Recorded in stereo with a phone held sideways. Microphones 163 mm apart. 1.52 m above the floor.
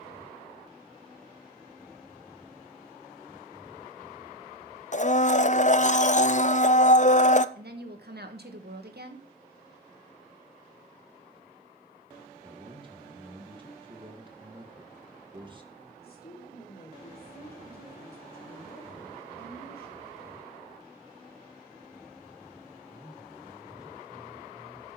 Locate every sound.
4.9 s a blender: 50° left (ahead or behind), 0.5 m
7.5 s a woman speaking: 85° right, 1.8 m
12.4 s a man speaking: 30° right (ahead or behind), 2 m
16.0 s a woman speaking: 80° left, 4 m
22.8 s a man speaking: 5° right (ahead or behind), 7 m